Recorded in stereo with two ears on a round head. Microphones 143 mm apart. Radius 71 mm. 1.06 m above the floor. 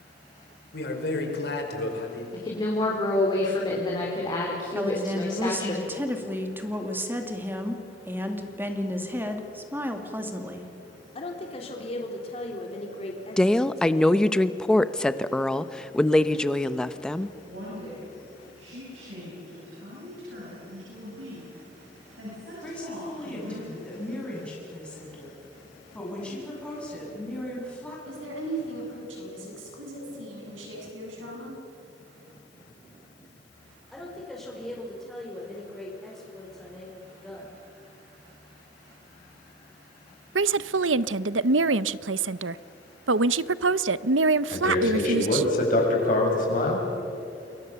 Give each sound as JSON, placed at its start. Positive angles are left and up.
{"t": 0.7, "sound": "a man speaking", "side_deg": 70, "distance_m": 5.0}
{"t": 2.3, "sound": "a woman speaking", "side_deg": 25, "distance_m": 3.5}
{"t": 4.8, "sound": "a woman speaking", "side_deg": -15, "distance_m": 2.5}
{"t": 11.2, "sound": "a woman speaking", "side_deg": 35, "distance_m": 3.5}
{"t": 13.4, "sound": "a woman speaking", "side_deg": 5, "distance_m": 0.8}
{"t": 17.4, "sound": "a woman speaking", "side_deg": -85, "distance_m": 9.0}
{"t": 22.6, "sound": "a woman speaking", "side_deg": 5, "distance_m": 8.0}
{"t": 28.1, "sound": "a woman speaking", "side_deg": -85, "distance_m": 8.5}
{"t": 33.9, "sound": "a woman speaking", "side_deg": 5, "distance_m": 4.5}
{"t": 40.4, "sound": "a woman speaking", "side_deg": -80, "distance_m": 0.6}
{"t": 44.5, "sound": "a man speaking", "side_deg": 55, "distance_m": 7.0}